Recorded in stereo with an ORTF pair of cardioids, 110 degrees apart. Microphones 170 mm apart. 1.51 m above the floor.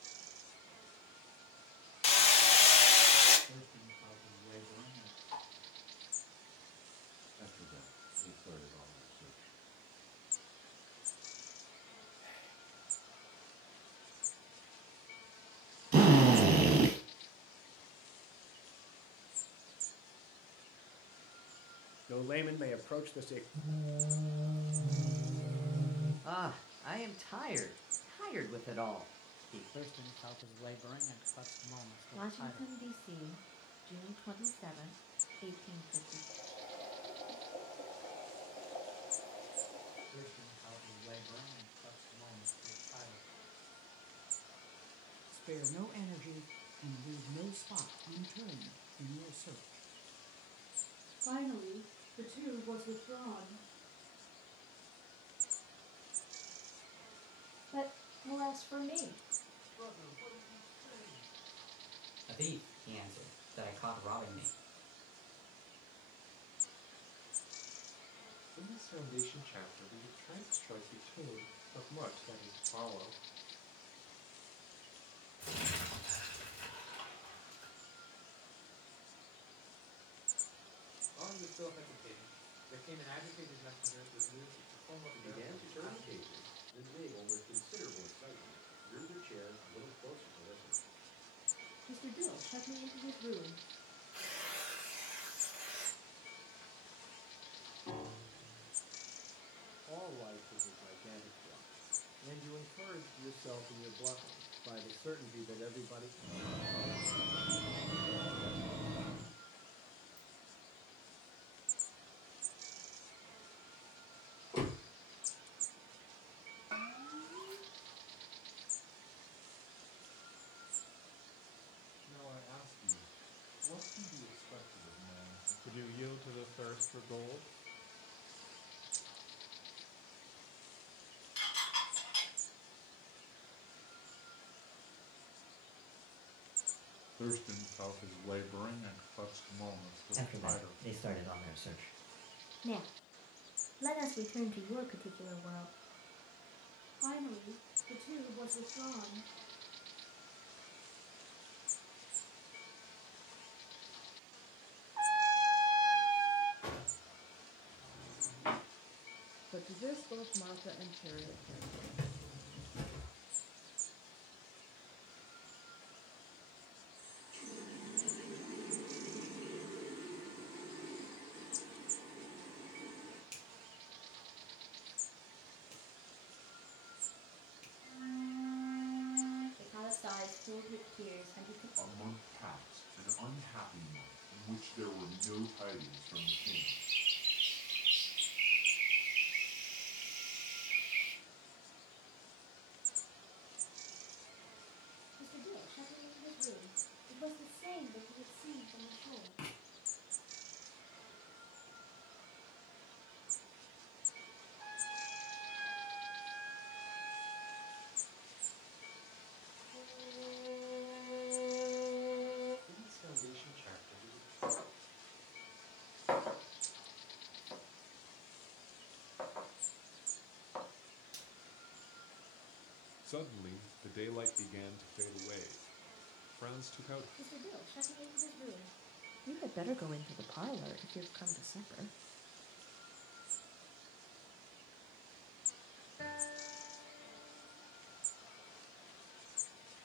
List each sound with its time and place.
2.0 s hammering: 35° left, 0.6 m
3.5 s a man speaking: 60° right, 1.2 m
5.3 s a whoosh: 65° left, 1.0 m
7.4 s a man speaking: 15° right, 1.0 m
12.2 s whispering: 30° left, 1.3 m
15.9 s a drill: 55° right, 1.3 m
22.1 s a man speaking: 70° left, 0.6 m
23.5 s singing: 70° right, 1.1 m
26.2 s a man speaking: 5° right, 0.8 m
29.7 s a man speaking: 25° left, 0.6 m
32.1 s a woman speaking: 5° left, 0.9 m
36.3 s boiling: 35° left, 3 m
40.1 s a man speaking: 15° left, 2 m
45.3 s a woman speaking: 55° right, 0.6 m
51.2 s a woman speaking: 40° right, 1.1 m
57.7 s a woman speaking: 5° left, 1.4 m
59.8 s a man speaking: 20° left, 3 m
62.3 s a man speaking: 50° right, 1.2 m
68.6 s a man speaking: 55° left, 1.2 m
75.4 s crumpling: 10° left, 2.5 m
81.2 s a man speaking: 5° right, 2.5 m
85.1 s a man speaking: 10° right, 2 m
91.9 s a woman speaking: 20° left, 1.6 m
94.1 s tearing paper: 5° right, 2 m
97.9 s a piano: 35° left, 3 m
99.9 s a man speaking: 10° right, 0.8 m
106.2 s a phone ringing: 20° right, 1.5 m
110.2 s a ringtone: 30° left, 3 m
114.5 s a door slam: 25° left, 1.8 m
116.7 s a bell: 35° right, 1.8 m
122.1 s a man speaking: 20° left, 1.3 m
125.7 s a man speaking: 35° left, 0.6 m
131.4 s dishes clattering: 35° left, 2 m
137.2 s a man speaking: 20° left, 1.0 m
140.2 s a man speaking: 60° right, 1.1 m
142.6 s a woman speaking: 10° left, 1.0 m
147.0 s a woman speaking: 40° right, 1.0 m
155.0 s a trumpet: 25° right, 0.7 m
156.6 s a drawer: 20° left, 1.8 m
159.5 s a woman speaking: 20° left, 0.6 m
161.1 s a cupboard door: 45° left, 1.5 m
166.9 s a running tap: 30° right, 2.5 m
173.3 s a finger snap: 5° right, 1.5 m
177.8 s a flute: 30° right, 1.1 m
179.6 s a woman speaking: 55° right, 1.2 m
181.8 s a man speaking: 25° right, 2 m
186.2 s a bird: 55° right, 0.9 m
195.2 s a woman speaking: 45° left, 1.6 m
197.1 s a woman speaking: 10° left, 2 m
199.4 s writing: 65° left, 1.5 m
204.6 s a trumpet: 10° right, 2.5 m
209.7 s a violin: 30° left, 0.6 m
212.7 s a man speaking: 40° right, 1.2 m
214.4 s a clink: 10° left, 1.1 m
221.1 s frying: 20° right, 1.1 m
223.1 s a man speaking: 65° left, 0.5 m
227.2 s a woman speaking: 10° left, 1.1 m
229.3 s a woman speaking: 15° right, 0.5 m
236.0 s a guitar: 20° left, 3 m